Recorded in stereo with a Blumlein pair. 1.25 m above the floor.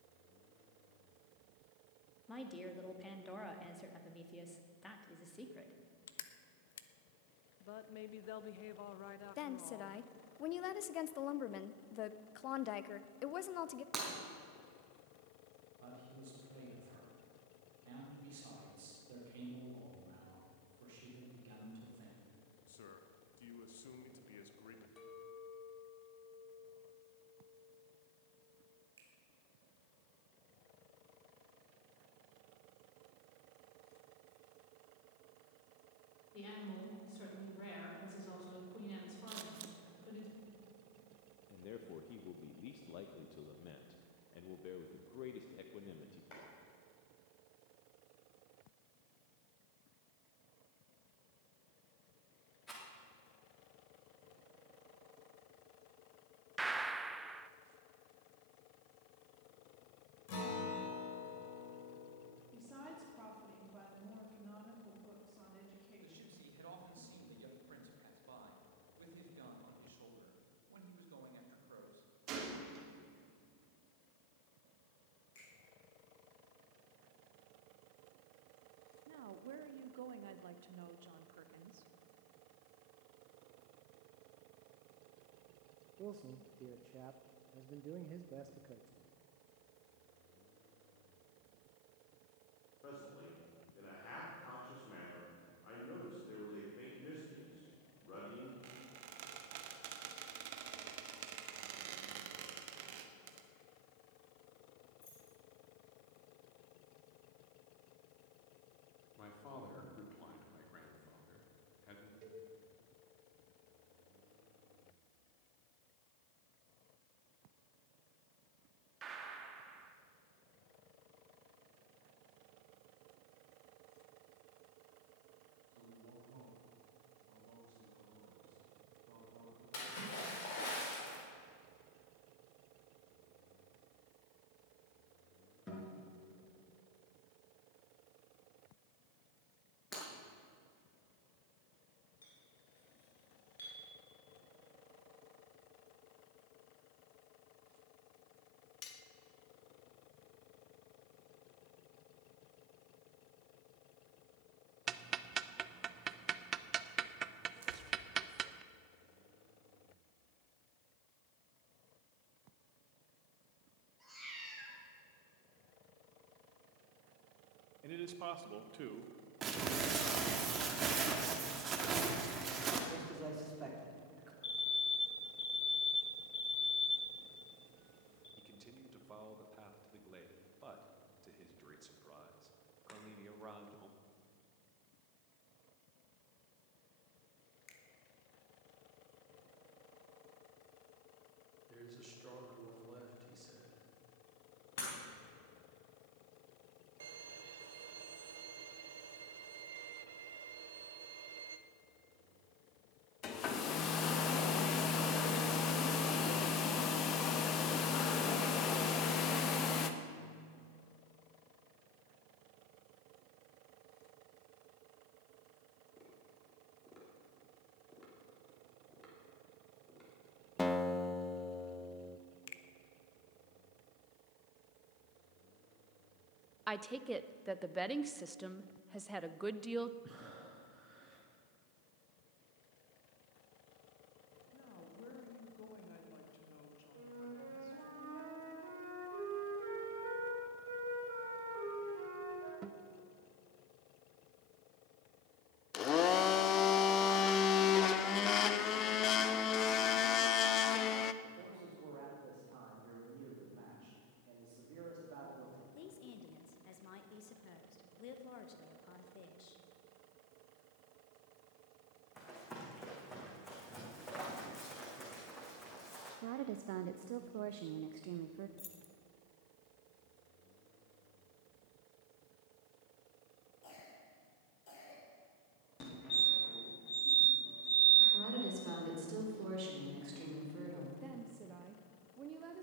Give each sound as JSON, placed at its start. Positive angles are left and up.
{"t": 2.3, "sound": "a woman speaking", "azimuth_deg": 10, "distance_m": 1.8}
{"t": 6.1, "sound": "crushing", "azimuth_deg": 60, "distance_m": 0.6}
{"t": 7.6, "sound": "a woman speaking", "azimuth_deg": 50, "distance_m": 0.7}
{"t": 9.4, "sound": "a woman speaking", "azimuth_deg": 40, "distance_m": 0.5}
{"t": 13.9, "sound": "breaking glass", "azimuth_deg": -5, "distance_m": 4.0}
{"t": 15.8, "sound": "a man speaking", "azimuth_deg": -60, "distance_m": 3.0}
{"t": 22.7, "sound": "a man speaking", "azimuth_deg": 60, "distance_m": 1.1}
{"t": 25.0, "sound": "a clink", "azimuth_deg": 25, "distance_m": 2.0}
{"t": 29.0, "sound": "a finger snap", "azimuth_deg": -65, "distance_m": 2.0}
{"t": 36.3, "sound": "a woman speaking", "azimuth_deg": 35, "distance_m": 5.0}
{"t": 39.3, "sound": "scissors", "azimuth_deg": -50, "distance_m": 0.8}
{"t": 41.5, "sound": "a man speaking", "azimuth_deg": 45, "distance_m": 0.8}
{"t": 46.3, "sound": "a clap", "azimuth_deg": 35, "distance_m": 5.5}
{"t": 52.7, "sound": "a rattle", "azimuth_deg": 5, "distance_m": 3.5}
{"t": 56.6, "sound": "a gunshot", "azimuth_deg": -5, "distance_m": 0.5}
{"t": 60.3, "sound": "a guitar", "azimuth_deg": 50, "distance_m": 2.5}
{"t": 62.5, "sound": "a woman speaking", "azimuth_deg": 0, "distance_m": 3.0}
{"t": 66.0, "sound": "a man speaking", "azimuth_deg": -70, "distance_m": 1.6}
{"t": 72.3, "sound": "a gunshot", "azimuth_deg": -35, "distance_m": 3.0}
{"t": 75.3, "sound": "a finger snap", "azimuth_deg": 50, "distance_m": 6.5}
{"t": 79.1, "sound": "a woman speaking", "azimuth_deg": -60, "distance_m": 0.6}
{"t": 86.0, "sound": "a man speaking", "azimuth_deg": -35, "distance_m": 0.6}
{"t": 92.8, "sound": "a man speaking", "azimuth_deg": 40, "distance_m": 3.0}
{"t": 98.6, "sound": "a squeak", "azimuth_deg": -50, "distance_m": 1.1}
{"t": 105.0, "sound": "keys jangling", "azimuth_deg": 50, "distance_m": 3.5}
{"t": 109.2, "sound": "a man speaking", "azimuth_deg": 40, "distance_m": 2.5}
{"t": 112.2, "sound": "a cowbell", "azimuth_deg": -40, "distance_m": 2.0}
{"t": 119.0, "sound": "a gunshot", "azimuth_deg": -20, "distance_m": 1.3}
{"t": 125.7, "sound": "a man speaking", "azimuth_deg": -65, "distance_m": 2.0}
{"t": 129.7, "sound": "a splash", "azimuth_deg": 50, "distance_m": 4.0}
{"t": 135.7, "sound": "a guitar", "azimuth_deg": 15, "distance_m": 4.5}
{"t": 139.9, "sound": "breaking glass", "azimuth_deg": 10, "distance_m": 6.0}
{"t": 142.2, "sound": "a clink", "azimuth_deg": 65, "distance_m": 4.0}
{"t": 148.8, "sound": "cutlery clinking", "azimuth_deg": 35, "distance_m": 1.0}
{"t": 154.9, "sound": "ticking", "azimuth_deg": -25, "distance_m": 0.5}
{"t": 157.6, "sound": "tearing paper", "azimuth_deg": -60, "distance_m": 1.7}
{"t": 164.0, "sound": "a cat meowing", "azimuth_deg": 5, "distance_m": 3.5}
{"t": 167.8, "sound": "a man speaking", "azimuth_deg": -45, "distance_m": 1.0}
{"t": 169.4, "sound": "crumpling", "azimuth_deg": -25, "distance_m": 1.6}
{"t": 172.9, "sound": "a man speaking", "azimuth_deg": -10, "distance_m": 3.5}
{"t": 174.4, "sound": "an alarm", "azimuth_deg": 30, "distance_m": 5.5}
{"t": 178.4, "sound": "a man speaking", "azimuth_deg": -15, "distance_m": 1.7}
{"t": 182.9, "sound": "chopping", "azimuth_deg": 15, "distance_m": 2.5}
{"t": 187.7, "sound": "a finger snap", "azimuth_deg": 30, "distance_m": 1.4}
{"t": 191.7, "sound": "a man speaking", "azimuth_deg": -10, "distance_m": 4.0}
{"t": 194.8, "sound": "breaking glass", "azimuth_deg": 55, "distance_m": 3.5}
{"t": 197.0, "sound": "a violin", "azimuth_deg": -60, "distance_m": 0.6}
{"t": 203.2, "sound": "a hair dryer", "azimuth_deg": 30, "distance_m": 1.0}
{"t": 216.0, "sound": "tapping", "azimuth_deg": 5, "distance_m": 3.5}
{"t": 220.6, "sound": "a guitar", "azimuth_deg": 5, "distance_m": 0.6}
{"t": 222.5, "sound": "a finger snap", "azimuth_deg": 55, "distance_m": 0.6}
{"t": 226.7, "sound": "a woman speaking", "azimuth_deg": -5, "distance_m": 0.6}
{"t": 230.0, "sound": "breathing", "azimuth_deg": -20, "distance_m": 4.0}
{"t": 234.5, "sound": "a woman speaking", "azimuth_deg": 50, "distance_m": 1.8}
{"t": 236.9, "sound": "a flute", "azimuth_deg": -70, "distance_m": 2.5}
{"t": 242.6, "sound": "a guitar", "azimuth_deg": -25, "distance_m": 0.6}
{"t": 245.7, "sound": "a blender", "azimuth_deg": 30, "distance_m": 0.6}
{"t": 251.2, "sound": "a man speaking", "azimuth_deg": -50, "distance_m": 2.5}
{"t": 255.8, "sound": "a woman speaking", "azimuth_deg": 45, "distance_m": 1.4}
{"t": 262.2, "sound": "running footsteps", "azimuth_deg": 5, "distance_m": 4.5}
{"t": 266.2, "sound": "a woman speaking", "azimuth_deg": -50, "distance_m": 0.5}
{"t": 268.6, "sound": "keys jangling", "azimuth_deg": 25, "distance_m": 1.1}
{"t": 273.6, "sound": "a cough", "azimuth_deg": 45, "distance_m": 5.5}
{"t": 275.8, "sound": "a fire alarm", "azimuth_deg": 30, "distance_m": 3.5}
{"t": 278.1, "sound": "a woman speaking", "azimuth_deg": -40, "distance_m": 4.0}
{"t": 281.0, "sound": "a woman speaking", "azimuth_deg": -30, "distance_m": 0.9}